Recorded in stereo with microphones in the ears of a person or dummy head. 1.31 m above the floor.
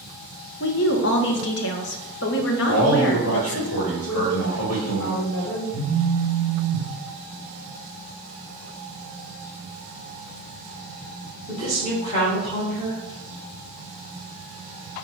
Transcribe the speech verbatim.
We knew all these details, but we were not all aware. All your watch recordings are in the public domain. Would this new crown upon her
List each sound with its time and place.
0.6 s a woman speaking: 55° left (ahead or behind), 0.7 m
2.7 s a man speaking: 70° left (ahead or behind), 1.6 m
4.1 s a woman speaking: 65° left (ahead or behind), 1.1 m
5.7 s a phone buzzing: 50° left (ahead or behind), 1.6 m
11.5 s a woman speaking: 40° left (ahead or behind), 1.8 m